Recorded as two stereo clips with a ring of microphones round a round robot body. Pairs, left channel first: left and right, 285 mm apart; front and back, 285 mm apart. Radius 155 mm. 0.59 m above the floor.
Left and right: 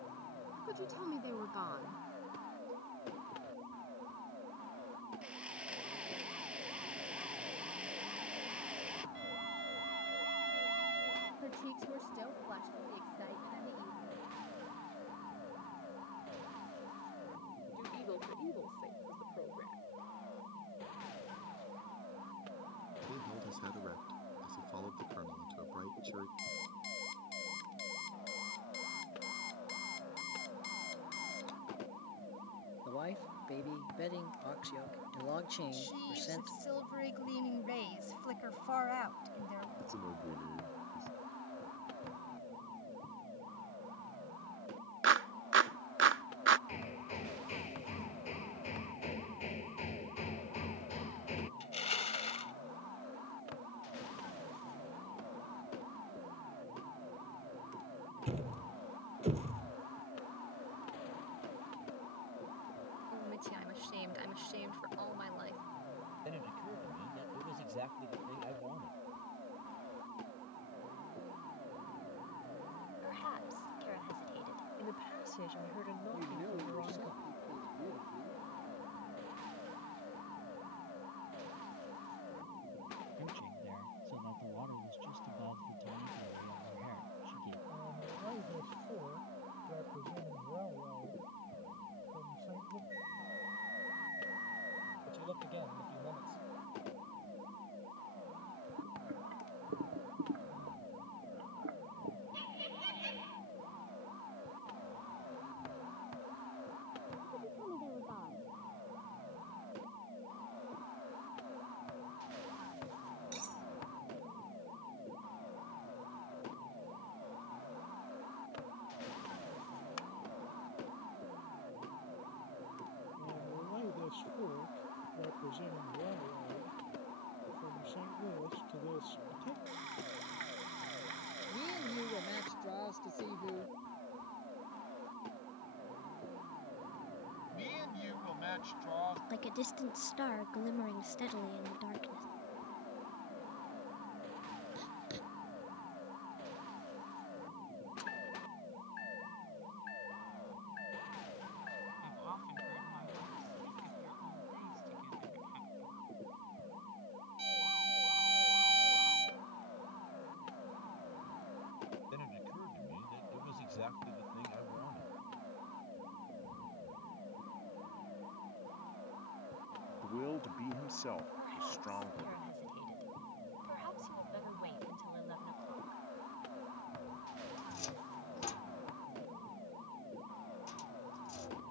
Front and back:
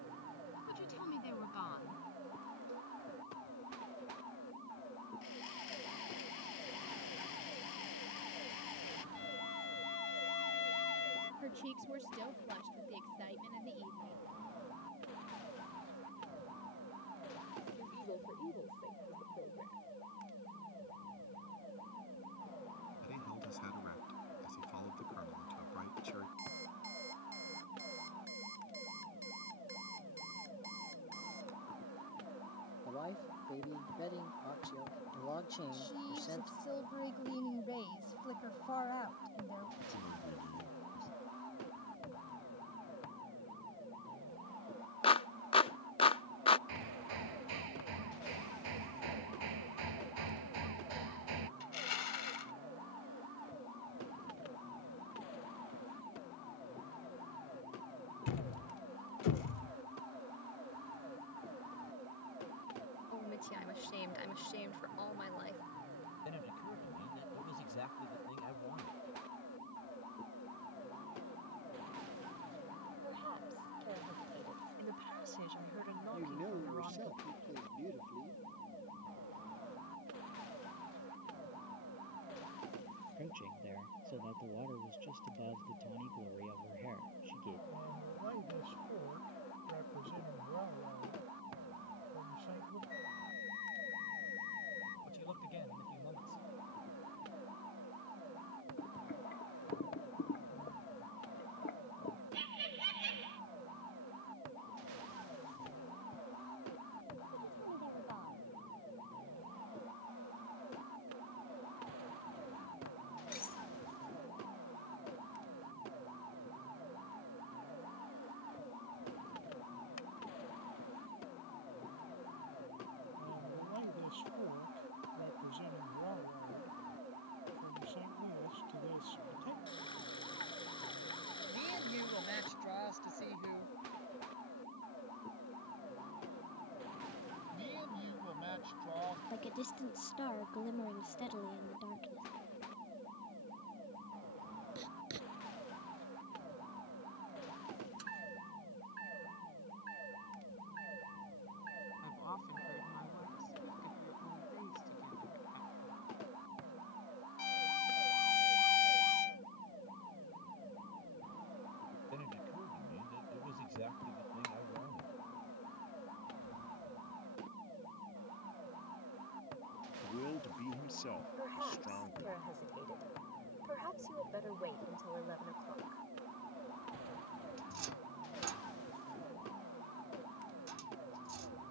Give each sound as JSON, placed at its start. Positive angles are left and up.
{"t": 0.6, "sound": "a woman speaking", "azimuth_deg": -10}
{"t": 2.7, "sound": "a cowbell", "azimuth_deg": -145}
{"t": 5.2, "sound": "sawing", "azimuth_deg": -5}
{"t": 9.2, "sound": "a violin", "azimuth_deg": -45}
{"t": 11.4, "sound": "a woman speaking", "azimuth_deg": -160}
{"t": 17.8, "sound": "a woman speaking", "azimuth_deg": 60}
{"t": 23.0, "sound": "a man speaking", "azimuth_deg": -15}
{"t": 26.4, "sound": "an alarm clock", "azimuth_deg": 100}
{"t": 32.9, "sound": "a man speaking", "azimuth_deg": 70}
{"t": 35.7, "sound": "a woman speaking", "azimuth_deg": 75}
{"t": 39.8, "sound": "a man speaking", "azimuth_deg": -10}
{"t": 45.0, "sound": "a clap", "azimuth_deg": -65}
{"t": 46.7, "sound": "hammering", "azimuth_deg": 160}
{"t": 51.6, "sound": "crushing", "azimuth_deg": 20}
{"t": 58.3, "sound": "a thud", "azimuth_deg": -20}
{"t": 63.1, "sound": "a woman speaking", "azimuth_deg": -50}
{"t": 66.2, "sound": "a man speaking", "azimuth_deg": -30}
{"t": 73.0, "sound": "a woman speaking", "azimuth_deg": 105}
{"t": 74.8, "sound": "a woman speaking", "azimuth_deg": 150}
{"t": 76.1, "sound": "a man speaking", "azimuth_deg": -130}
{"t": 83.2, "sound": "a man speaking", "azimuth_deg": -120}
{"t": 87.7, "sound": "a man speaking", "azimuth_deg": -170}
{"t": 92.9, "sound": "a flute", "azimuth_deg": -10}
{"t": 95.1, "sound": "a man speaking", "azimuth_deg": -20}
{"t": 98.8, "sound": "boiling", "azimuth_deg": -55}
{"t": 102.3, "sound": "laughter", "azimuth_deg": -165}
{"t": 107.2, "sound": "a woman speaking", "azimuth_deg": -175}
{"t": 113.3, "sound": "cutlery clinking", "azimuth_deg": -60}
{"t": 120.0, "sound": "crushing", "azimuth_deg": 65}
{"t": 123.2, "sound": "a man speaking", "azimuth_deg": 150}
{"t": 129.7, "sound": "frying", "azimuth_deg": -75}
{"t": 131.5, "sound": "a woman speaking", "azimuth_deg": 170}
{"t": 137.5, "sound": "a woman speaking", "azimuth_deg": 105}
{"t": 139.3, "sound": "a woman speaking", "azimuth_deg": 65}
{"t": 144.8, "sound": "writing", "azimuth_deg": -140}
{"t": 148.0, "sound": "a chime", "azimuth_deg": 135}
{"t": 152.0, "sound": "a woman speaking", "azimuth_deg": -80}
{"t": 157.4, "sound": "a violin", "azimuth_deg": -20}
{"t": 162.1, "sound": "a man speaking", "azimuth_deg": 115}
{"t": 164.4, "sound": "chopping", "azimuth_deg": -165}
{"t": 170.0, "sound": "a man speaking", "azimuth_deg": 15}
{"t": 171.4, "sound": "a woman speaking", "azimuth_deg": -100}
{"t": 177.6, "sound": "a cupboard door", "azimuth_deg": 155}